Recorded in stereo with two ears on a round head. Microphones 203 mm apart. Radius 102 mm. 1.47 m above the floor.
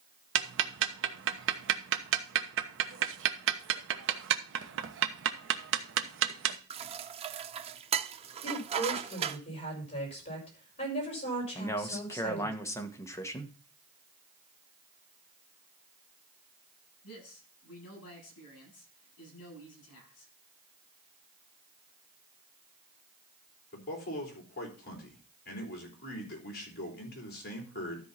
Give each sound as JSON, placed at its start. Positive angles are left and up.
{"t": 0.3, "sound": "ticking", "side_deg": -60, "distance_m": 1.0}
{"t": 6.7, "sound": "dishes clattering", "side_deg": -25, "distance_m": 0.5}
{"t": 8.4, "sound": "a woman speaking", "side_deg": 35, "distance_m": 5.0}
{"t": 11.6, "sound": "a man speaking", "side_deg": 15, "distance_m": 1.3}
{"t": 17.0, "sound": "a man speaking", "side_deg": 70, "distance_m": 9.5}
{"t": 23.7, "sound": "a man speaking", "side_deg": 45, "distance_m": 4.0}